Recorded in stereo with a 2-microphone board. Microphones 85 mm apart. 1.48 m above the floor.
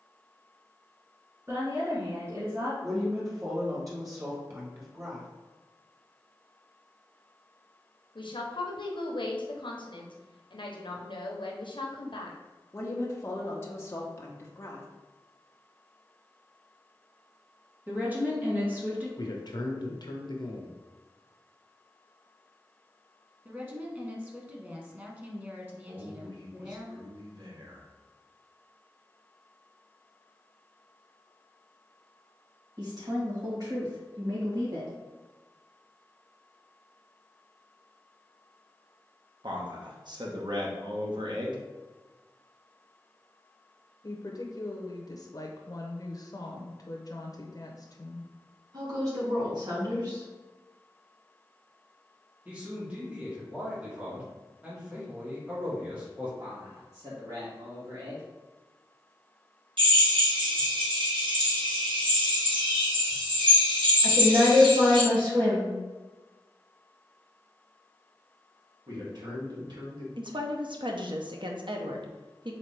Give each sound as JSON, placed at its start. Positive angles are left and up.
{"t": 1.5, "sound": "a woman speaking", "side_deg": -40, "distance_m": 1.9}
{"t": 2.8, "sound": "a woman speaking", "side_deg": -40, "distance_m": 1.3}
{"t": 8.2, "sound": "a woman speaking", "side_deg": 70, "distance_m": 0.9}
{"t": 12.7, "sound": "a woman speaking", "side_deg": 30, "distance_m": 0.8}
{"t": 17.9, "sound": "a woman speaking", "side_deg": -20, "distance_m": 1.6}
{"t": 19.2, "sound": "a man speaking", "side_deg": 55, "distance_m": 1.0}
{"t": 23.4, "sound": "a woman speaking", "side_deg": -20, "distance_m": 1.1}
{"t": 25.9, "sound": "a man speaking", "side_deg": -60, "distance_m": 1.7}
{"t": 32.8, "sound": "a woman speaking", "side_deg": -50, "distance_m": 2.0}
{"t": 39.4, "sound": "a man speaking", "side_deg": -65, "distance_m": 1.0}
{"t": 44.0, "sound": "a woman speaking", "side_deg": 45, "distance_m": 0.6}
{"t": 48.7, "sound": "a woman speaking", "side_deg": -55, "distance_m": 1.7}
{"t": 52.5, "sound": "a man speaking", "side_deg": -15, "distance_m": 1.6}
{"t": 56.4, "sound": "a man speaking", "side_deg": -45, "distance_m": 1.8}
{"t": 59.8, "sound": "a drill", "side_deg": -80, "distance_m": 1.3}
{"t": 64.0, "sound": "a woman speaking", "side_deg": -65, "distance_m": 2.0}
{"t": 68.9, "sound": "a man speaking", "side_deg": -55, "distance_m": 1.9}
{"t": 70.2, "sound": "a woman speaking", "side_deg": -70, "distance_m": 0.7}